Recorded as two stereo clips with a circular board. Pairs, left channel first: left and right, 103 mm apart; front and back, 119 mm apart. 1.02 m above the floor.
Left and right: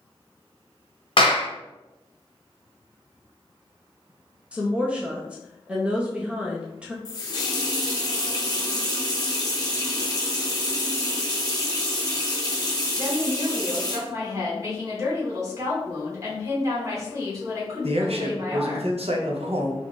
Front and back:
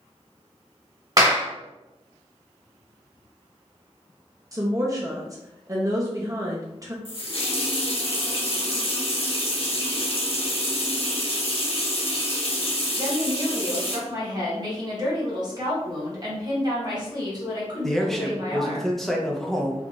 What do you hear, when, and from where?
1.2 s a clap: 120° left, 0.8 m
4.5 s a woman speaking: 155° right, 0.5 m
7.0 s a running tap: 35° left, 0.7 m
13.0 s a woman speaking: 135° right, 1.2 m
17.8 s a man speaking: 90° right, 0.6 m